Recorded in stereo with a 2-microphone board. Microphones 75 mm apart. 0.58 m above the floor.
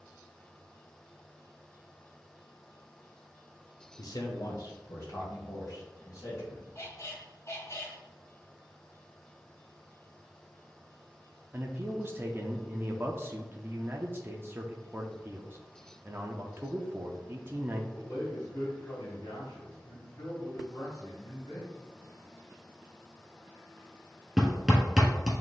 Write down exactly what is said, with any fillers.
He sent it once for his talking horse in Sedgwick. An appeal was taken in the above suit to the United States Circuit Court of Appeals, and on October fourth, eighteen ninety... The blade is good for cutting gashes and filled with graphene and zinc.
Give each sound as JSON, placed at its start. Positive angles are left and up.
{"t": 4.0, "sound": "a man speaking", "side_deg": 60, "distance_m": 1.2}
{"t": 6.8, "sound": "a squeak", "side_deg": 40, "distance_m": 1.7}
{"t": 11.5, "sound": "a man speaking", "side_deg": -30, "distance_m": 0.7}
{"t": 17.9, "sound": "a man speaking", "side_deg": 70, "distance_m": 3.0}
{"t": 24.4, "sound": "hammering", "side_deg": 0, "distance_m": 2.5}